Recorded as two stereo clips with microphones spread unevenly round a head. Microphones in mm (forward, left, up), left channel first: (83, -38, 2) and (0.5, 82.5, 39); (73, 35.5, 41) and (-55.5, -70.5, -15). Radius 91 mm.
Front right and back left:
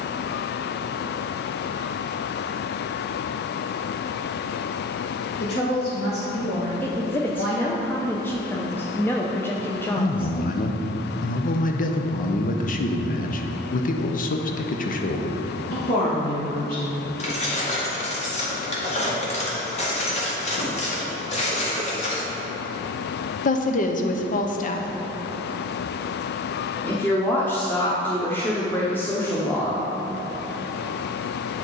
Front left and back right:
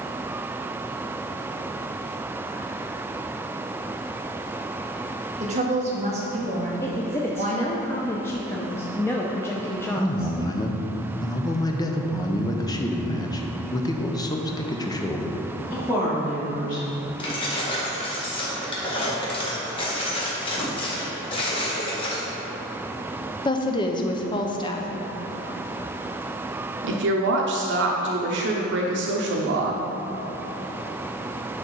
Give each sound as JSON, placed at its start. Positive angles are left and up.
{"t": 5.4, "sound": "a woman speaking", "azimuth_deg": -90, "distance_m": 1.9}
{"t": 6.8, "sound": "a woman speaking", "azimuth_deg": 35, "distance_m": 0.7}
{"t": 10.0, "sound": "a man speaking", "azimuth_deg": -20, "distance_m": 0.9}
{"t": 15.7, "sound": "a woman speaking", "azimuth_deg": -35, "distance_m": 2.5}
{"t": 17.2, "sound": "keys jangling", "azimuth_deg": -10, "distance_m": 2.0}
{"t": 23.4, "sound": "a woman speaking", "azimuth_deg": -20, "distance_m": 0.9}
{"t": 26.8, "sound": "a woman speaking", "azimuth_deg": -135, "distance_m": 1.0}